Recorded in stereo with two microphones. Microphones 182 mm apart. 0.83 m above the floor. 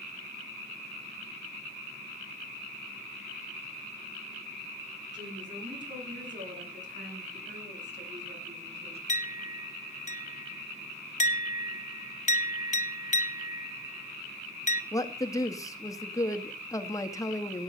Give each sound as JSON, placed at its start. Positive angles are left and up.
{"t": 5.1, "sound": "a woman speaking", "side_deg": -85, "distance_m": 9.5}
{"t": 9.1, "sound": "a clink", "side_deg": 40, "distance_m": 1.0}
{"t": 14.9, "sound": "a woman speaking", "side_deg": 20, "distance_m": 1.2}